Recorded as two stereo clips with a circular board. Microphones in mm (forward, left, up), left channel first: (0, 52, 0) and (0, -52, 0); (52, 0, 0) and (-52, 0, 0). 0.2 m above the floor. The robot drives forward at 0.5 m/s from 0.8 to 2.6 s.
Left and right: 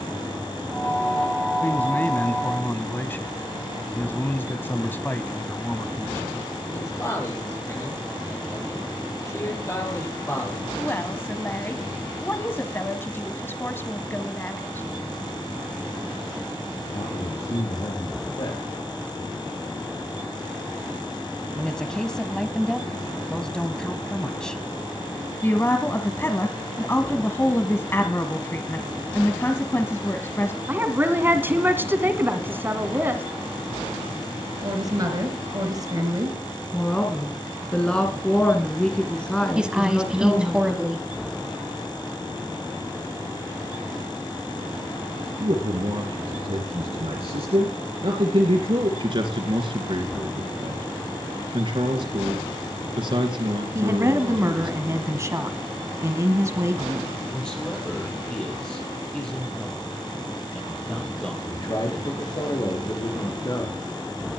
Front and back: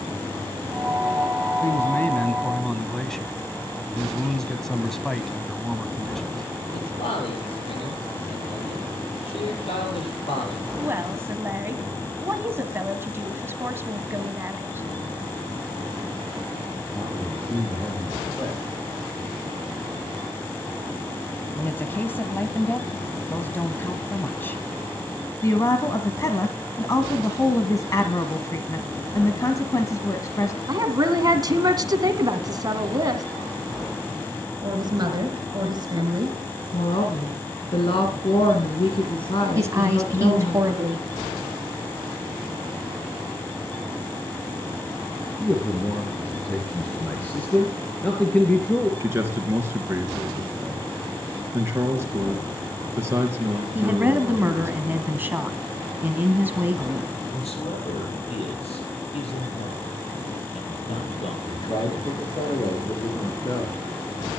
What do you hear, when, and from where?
1.6 s a man speaking: 30° left, 1.2 m; by 6.5 s 75° left, 1.1 m
6.7 s a man speaking: 30° left, 6 m
10.8 s a woman speaking: 140° left, 1.5 m
16.9 s a man speaking: 70° left, 5 m
21.6 s a woman speaking: 15° left, 1.1 m
25.4 s a woman speaking: 35° left, 1.2 m
30.7 s a woman speaking: 150° right, 1.9 m
34.6 s a woman speaking: 135° right, 3.5 m
36.7 s a woman speaking: 10° left, 1.9 m
39.5 s a woman speaking: 165° right, 1.5 m
45.4 s a man speaking: 75° right, 3.5 m
49.0 s a man speaking: 115° right, 3 m
53.8 s a woman speaking: 125° right, 1.3 m
57.3 s a man speaking: 5° left, 6 m
61.5 s a man speaking: 45° left, 4 m